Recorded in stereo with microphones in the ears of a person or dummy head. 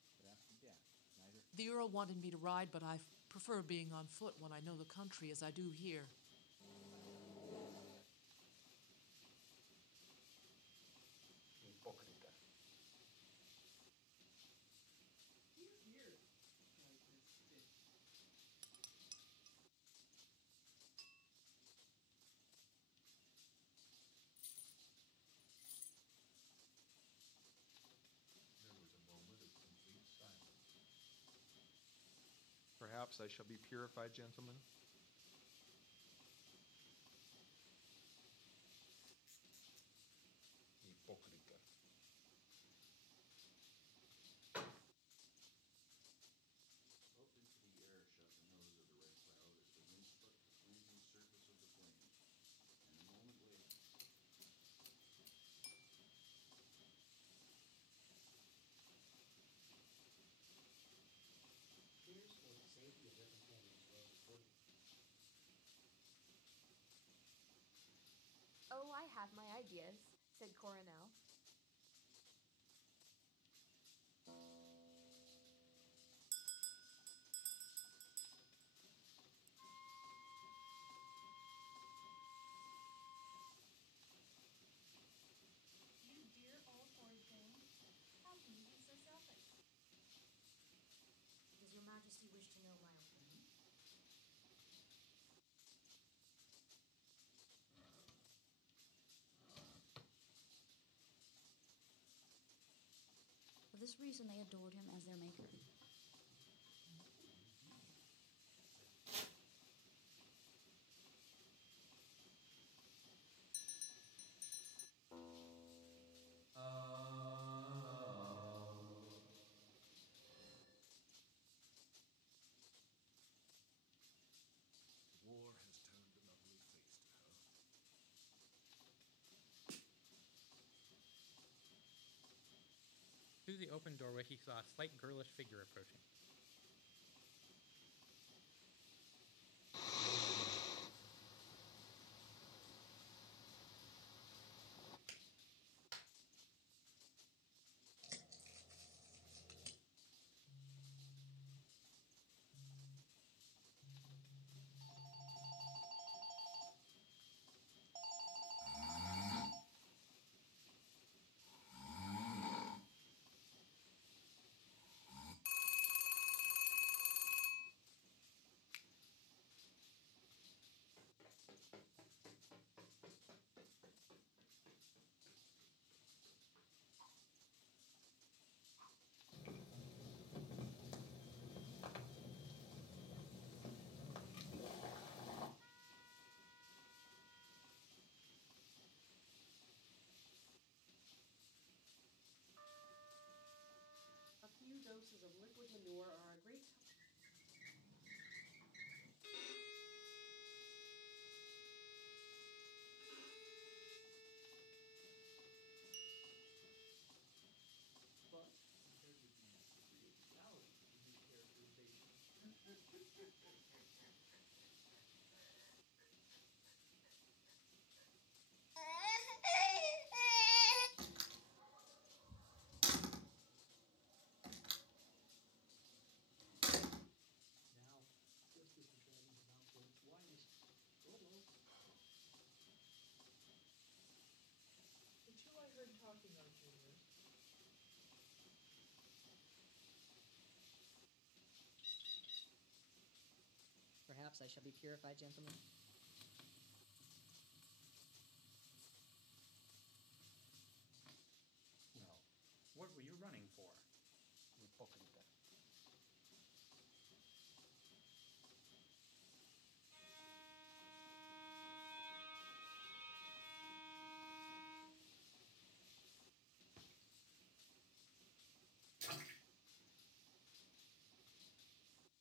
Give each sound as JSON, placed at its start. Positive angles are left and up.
{"t": 0.2, "sound": "a man speaking", "side_deg": -25, "distance_m": 1.3}
{"t": 1.5, "sound": "a woman speaking", "side_deg": 85, "distance_m": 0.7}
{"t": 6.6, "sound": "a microwave", "side_deg": 20, "distance_m": 1.2}
{"t": 11.6, "sound": "a man speaking", "side_deg": -10, "distance_m": 1.8}
{"t": 15.6, "sound": "a woman speaking", "side_deg": -50, "distance_m": 3.0}
{"t": 18.6, "sound": "dishes clattering", "side_deg": -25, "distance_m": 0.5}
{"t": 21.0, "sound": "a bell", "side_deg": -60, "distance_m": 2.0}
{"t": 24.4, "sound": "keys jangling", "side_deg": 30, "distance_m": 0.8}
{"t": 28.6, "sound": "a man speaking", "side_deg": 5, "distance_m": 5.5}
{"t": 32.8, "sound": "a man speaking", "side_deg": 5, "distance_m": 0.7}
{"t": 39.0, "sound": "a camera shutter", "side_deg": 0, "distance_m": 5.5}
{"t": 40.8, "sound": "a man speaking", "side_deg": 45, "distance_m": 1.2}
{"t": 44.5, "sound": "a door slam", "side_deg": -10, "distance_m": 3.0}
{"t": 47.1, "sound": "a man speaking", "side_deg": -25, "distance_m": 4.5}
{"t": 53.7, "sound": "scissors", "side_deg": 15, "distance_m": 6.0}
{"t": 55.6, "sound": "a bell", "side_deg": 30, "distance_m": 2.0}
{"t": 62.1, "sound": "a man speaking", "side_deg": 0, "distance_m": 4.5}
{"t": 68.7, "sound": "a woman speaking", "side_deg": -15, "distance_m": 0.8}
{"t": 74.3, "sound": "a guitar", "side_deg": -50, "distance_m": 1.6}
{"t": 76.3, "sound": "a bell", "side_deg": -55, "distance_m": 0.8}
{"t": 79.6, "sound": "a flute", "side_deg": 5, "distance_m": 2.5}
{"t": 86.0, "sound": "a woman speaking", "side_deg": -10, "distance_m": 8.5}
{"t": 91.6, "sound": "a woman speaking", "side_deg": -75, "distance_m": 3.0}
{"t": 97.7, "sound": "a drawer", "side_deg": 0, "distance_m": 1.8}
{"t": 103.7, "sound": "a woman speaking", "side_deg": 80, "distance_m": 1.0}
{"t": 105.2, "sound": "a crack", "side_deg": -80, "distance_m": 3.0}
{"t": 106.8, "sound": "a man speaking", "side_deg": -25, "distance_m": 7.0}
{"t": 109.1, "sound": "chopping", "side_deg": -35, "distance_m": 2.0}
{"t": 113.5, "sound": "a bell", "side_deg": 80, "distance_m": 0.5}
{"t": 115.1, "sound": "a guitar", "side_deg": 15, "distance_m": 1.5}
{"t": 116.5, "sound": "singing", "side_deg": -20, "distance_m": 0.7}
{"t": 120.1, "sound": "a whoosh", "side_deg": -55, "distance_m": 3.5}
{"t": 125.1, "sound": "a man speaking", "side_deg": -60, "distance_m": 1.2}
{"t": 129.7, "sound": "a snare drum", "side_deg": -65, "distance_m": 0.9}
{"t": 133.5, "sound": "a man speaking", "side_deg": 50, "distance_m": 0.5}
{"t": 139.7, "sound": "snoring", "side_deg": 20, "distance_m": 0.6}
{"t": 145.1, "sound": "a clap", "side_deg": -75, "distance_m": 4.5}
{"t": 148.0, "sound": "a bird", "side_deg": -20, "distance_m": 3.0}
{"t": 150.2, "sound": "a phone buzzing", "side_deg": 35, "distance_m": 1.5}
{"t": 154.8, "sound": "a phone ringing", "side_deg": -45, "distance_m": 1.5}
{"t": 158.6, "sound": "snoring", "side_deg": 10, "distance_m": 1.2}
{"t": 165.4, "sound": "a phone ringing", "side_deg": 35, "distance_m": 1.0}
{"t": 168.7, "sound": "a finger snap", "side_deg": 30, "distance_m": 0.6}
{"t": 171.0, "sound": "running footsteps", "side_deg": 15, "distance_m": 4.0}
{"t": 177.0, "sound": "a whoosh", "side_deg": -50, "distance_m": 4.5}
{"t": 179.3, "sound": "boiling", "side_deg": 25, "distance_m": 4.0}
{"t": 185.6, "sound": "a trumpet", "side_deg": -15, "distance_m": 8.0}
{"t": 192.6, "sound": "a trumpet", "side_deg": -65, "distance_m": 1.8}
{"t": 194.4, "sound": "a woman speaking", "side_deg": -20, "distance_m": 3.0}
{"t": 196.9, "sound": "a squeak", "side_deg": -60, "distance_m": 5.0}
{"t": 199.2, "sound": "a violin", "side_deg": 45, "distance_m": 1.3}
{"t": 203.0, "sound": "a violin", "side_deg": -70, "distance_m": 3.5}
{"t": 205.9, "sound": "a clink", "side_deg": -35, "distance_m": 0.7}
{"t": 208.2, "sound": "a man speaking", "side_deg": -55, "distance_m": 4.5}
{"t": 212.4, "sound": "laughter", "side_deg": -60, "distance_m": 6.5}
{"t": 218.8, "sound": "a baby crying", "side_deg": 5, "distance_m": 1.0}
{"t": 221.0, "sound": "a door slam", "side_deg": -30, "distance_m": 2.0}
{"t": 227.7, "sound": "a man speaking", "side_deg": -50, "distance_m": 3.0}
{"t": 231.7, "sound": "whispering", "side_deg": -65, "distance_m": 2.5}
{"t": 235.3, "sound": "a woman speaking", "side_deg": 15, "distance_m": 6.0}
{"t": 241.8, "sound": "a bird", "side_deg": 10, "distance_m": 4.5}
{"t": 244.1, "sound": "a man speaking", "side_deg": -30, "distance_m": 0.8}
{"t": 245.4, "sound": "a running tap", "side_deg": 0, "distance_m": 1.8}
{"t": 251.9, "sound": "a man speaking", "side_deg": -10, "distance_m": 2.0}
{"t": 254.6, "sound": "a man speaking", "side_deg": -15, "distance_m": 0.7}
{"t": 259.9, "sound": "a violin", "side_deg": -15, "distance_m": 1.2}
{"t": 266.8, "sound": "a splash", "side_deg": -40, "distance_m": 4.5}